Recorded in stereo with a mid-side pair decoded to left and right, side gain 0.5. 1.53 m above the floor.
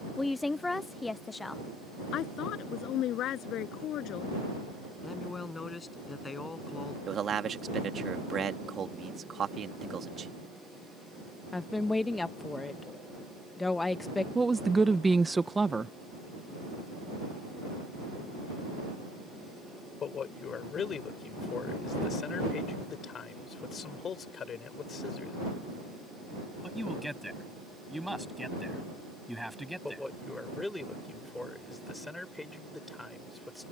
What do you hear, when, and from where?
0.2 s a woman speaking: 20° left
2.1 s a woman speaking: 65° left
5.0 s a man speaking: 25° left
7.1 s a man speaking: 50° right
11.5 s a woman speaking: 20° left
14.3 s a woman speaking: 20° right
20.0 s a man speaking: 50° left
26.6 s a man speaking: straight ahead
29.8 s a man speaking: 15° left